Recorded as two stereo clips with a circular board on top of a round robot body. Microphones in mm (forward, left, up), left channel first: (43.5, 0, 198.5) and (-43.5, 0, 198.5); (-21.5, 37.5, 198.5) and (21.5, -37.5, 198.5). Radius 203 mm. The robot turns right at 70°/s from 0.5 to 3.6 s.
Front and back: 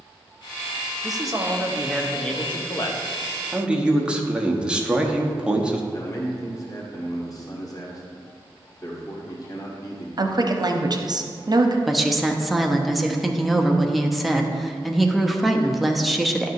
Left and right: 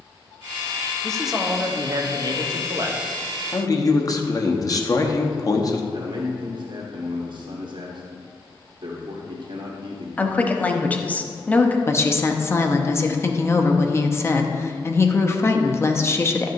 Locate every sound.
1.0 s a man speaking: 160° right, 1.3 m; by 3.0 s 25° right, 1.3 m
3.5 s a man speaking: 100° left, 1.2 m; by 5.8 s 105° left, 1.2 m
5.9 s a man speaking: 45° right, 1.6 m
10.2 s a woman speaking: 175° right, 1.1 m
11.9 s a woman speaking: 90° left, 1.0 m